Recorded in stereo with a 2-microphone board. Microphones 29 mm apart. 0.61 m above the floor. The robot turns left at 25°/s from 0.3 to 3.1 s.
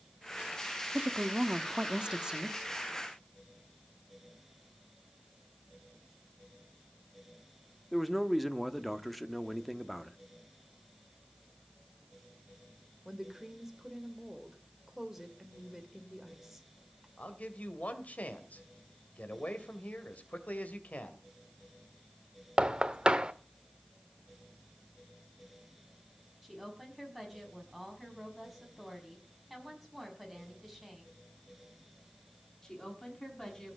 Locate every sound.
0.9 s a woman speaking: 105° right, 0.9 m; by 2.6 s 150° right, 0.9 m
7.9 s a man speaking: centre (ahead or behind), 1.1 m
13.1 s a woman speaking: 10° right (ahead or behind), 2.5 m
17.2 s a man speaking: 60° left (ahead or behind), 2.5 m
22.6 s knocking: 35° right (ahead or behind), 0.9 m
26.4 s a woman speaking: centre (ahead or behind), 5.5 m
32.6 s a woman speaking: 15° left (ahead or behind), 5 m